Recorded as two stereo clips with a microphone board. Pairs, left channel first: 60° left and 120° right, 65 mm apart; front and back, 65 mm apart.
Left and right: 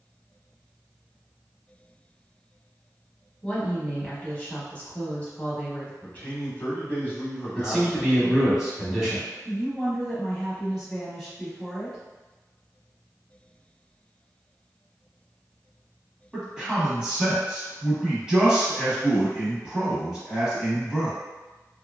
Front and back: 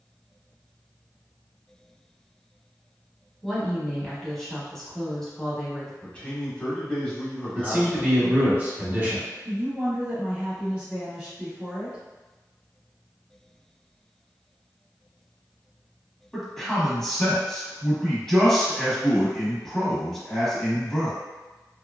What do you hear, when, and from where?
3.4 s a woman speaking: 70° left, 1.0 m
6.0 s a man speaking: 40° left, 1.0 m
7.5 s a man speaking: 165° left, 1.1 m
9.4 s a woman speaking: 155° left, 1.0 m
16.3 s a man speaking: 70° right, 1.0 m